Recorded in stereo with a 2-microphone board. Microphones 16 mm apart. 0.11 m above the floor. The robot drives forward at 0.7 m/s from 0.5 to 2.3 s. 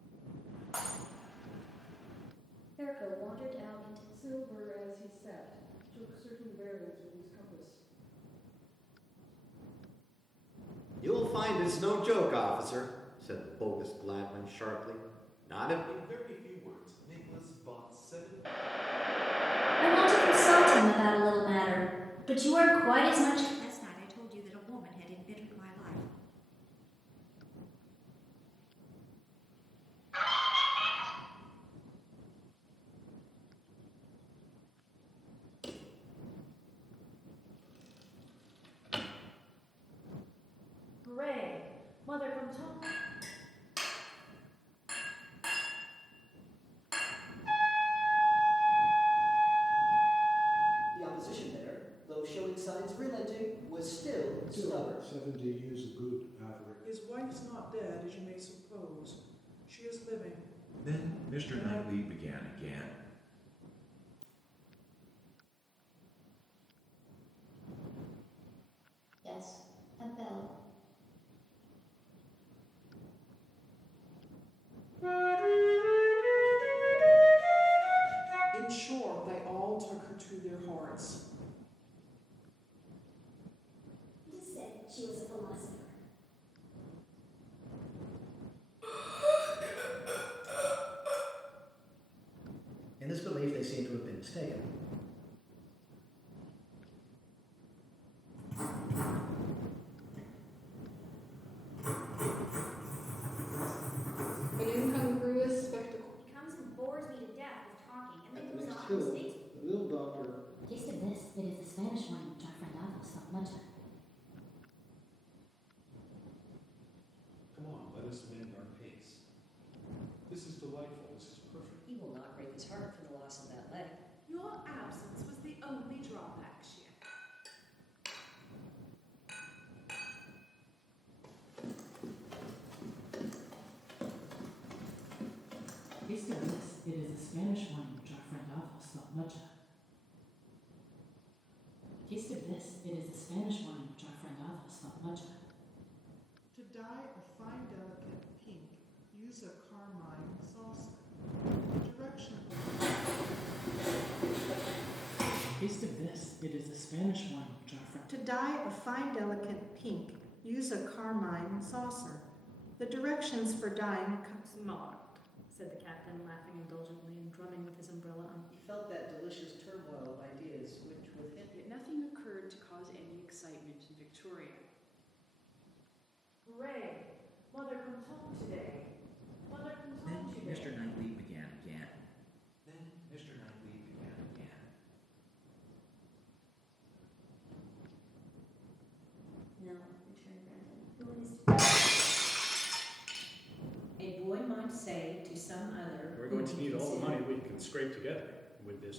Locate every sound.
0.7 s breaking glass: 5° right (ahead or behind), 3.5 m
2.8 s a woman speaking: 20° right (ahead or behind), 2.5 m
4.1 s a woman speaking: 35° right (ahead or behind), 2.5 m
11.0 s a man speaking: 30° right (ahead or behind), 1.4 m
15.9 s a man speaking: 65° right (ahead or behind), 4 m
18.4 s a whoosh: 25° left (ahead or behind), 0.7 m
19.8 s a woman speaking: 60° right (ahead or behind), 4.5 m
23.6 s a woman speaking: 40° left (ahead or behind), 1.3 m
30.1 s a scream: 35° left (ahead or behind), 1.7 m
35.6 s a drawer: 65° right (ahead or behind), 0.9 m
41.0 s a woman speaking: 30° right (ahead or behind), 3.5 m
42.8 s a clink: 10° right (ahead or behind), 3 m
47.5 s a trumpet: 50° right (ahead or behind), 2.5 m
51.0 s a man speaking: 5° right (ahead or behind), 3.5 m
54.5 s a man speaking: 45° right (ahead or behind), 2.5 m
56.8 s a woman speaking: 35° right (ahead or behind), 1.7 m
60.8 s a man speaking: 20° right (ahead or behind), 1.2 m
64.2 s a ringtone: 60° left (ahead or behind), 1.2 m
69.2 s a woman speaking: 35° left (ahead or behind), 3 m
75.0 s a flute: 20° right (ahead or behind), 1.6 m
78.5 s a woman speaking: 5° left (ahead or behind), 2 m
84.3 s a woman speaking: 25° left (ahead or behind), 3.5 m
88.8 s breathing: 5° left (ahead or behind), 3 m
93.0 s a man speaking: 20° left (ahead or behind), 1.1 m
98.4 s writing: 55° right (ahead or behind), 3.5 m
104.6 s a woman speaking: 30° left (ahead or behind), 2.5 m
106.2 s a woman speaking: 15° left (ahead or behind), 1.9 m
108.3 s a man speaking: 15° right (ahead or behind), 2 m
110.7 s a woman speaking: 45° right (ahead or behind), 4.5 m
117.5 s a man speaking: 15° left (ahead or behind), 3.5 m
121.9 s a man speaking: 40° left (ahead or behind), 1.8 m
124.3 s a woman speaking: 5° left (ahead or behind), 1.6 m
127.0 s a clink: 35° left (ahead or behind), 1.2 m
131.2 s running footsteps: 35° left (ahead or behind), 2.5 m; by 136.6 s 45° right (ahead or behind), 3.5 m
136.1 s a woman speaking: 30° right (ahead or behind), 1.6 m
142.1 s a woman speaking: 50° right (ahead or behind), 2.5 m
146.5 s a woman speaking: 50° left (ahead or behind), 2.0 m
152.5 s writing: 25° right (ahead or behind), 3.5 m
155.6 s a woman speaking: 50° left (ahead or behind), 2 m
158.1 s a woman speaking: 30° right (ahead or behind), 1.2 m
164.4 s a woman speaking: 5° right (ahead or behind), 1.1 m
168.5 s a man speaking: 25° right (ahead or behind), 2.5 m
171.5 s a woman speaking: 15° right (ahead or behind), 1.3 m
176.5 s a woman speaking: 25° left (ahead or behind), 2.5 m
180.0 s a man speaking: 25° right (ahead or behind), 1.6 m
182.6 s a man speaking: centre (ahead or behind), 4 m
189.6 s a woman speaking: 65° right (ahead or behind), 3.5 m
191.5 s breaking glass: 45° right (ahead or behind), 1.7 m
194.0 s a woman speaking: centre (ahead or behind), 2 m
196.2 s a man speaking: 10° left (ahead or behind), 1.4 m